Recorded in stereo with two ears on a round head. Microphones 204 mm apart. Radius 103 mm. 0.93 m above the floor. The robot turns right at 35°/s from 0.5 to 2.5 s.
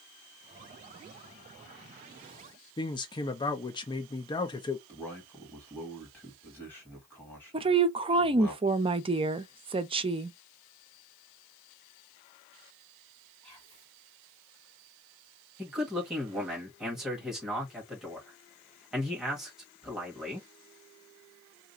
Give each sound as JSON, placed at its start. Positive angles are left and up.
{"t": 2.8, "sound": "a man speaking", "side_deg": 20, "distance_m": 0.5}
{"t": 4.9, "sound": "a man speaking", "side_deg": 10, "distance_m": 1.9}
{"t": 7.5, "sound": "a woman speaking", "side_deg": -25, "distance_m": 0.5}
{"t": 13.4, "sound": "whispering", "side_deg": 10, "distance_m": 1.9}
{"t": 15.6, "sound": "a man speaking", "side_deg": 0, "distance_m": 1.6}